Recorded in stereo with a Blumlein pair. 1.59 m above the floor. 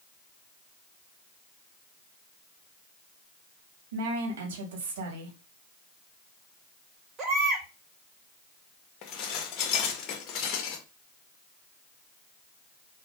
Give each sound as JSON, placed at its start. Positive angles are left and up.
{"t": 3.9, "sound": "a woman speaking", "azimuth_deg": -55, "distance_m": 3.0}
{"t": 7.2, "sound": "a baby crying", "azimuth_deg": -25, "distance_m": 4.0}
{"t": 9.0, "sound": "dishes clattering", "azimuth_deg": 30, "distance_m": 1.7}